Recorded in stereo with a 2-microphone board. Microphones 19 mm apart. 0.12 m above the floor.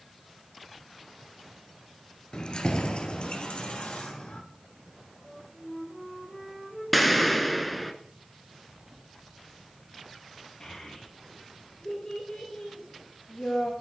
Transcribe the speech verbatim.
Yeah.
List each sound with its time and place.
2.3 s keys jangling: 45° left (ahead or behind), 1.1 m; by 4.4 s 75° left (ahead or behind), 2.5 m
5.2 s a flute: 10° left (ahead or behind), 8 m
6.9 s an explosion: centre (ahead or behind), 0.9 m
10.6 s a child speaking: 35° left (ahead or behind), 5 m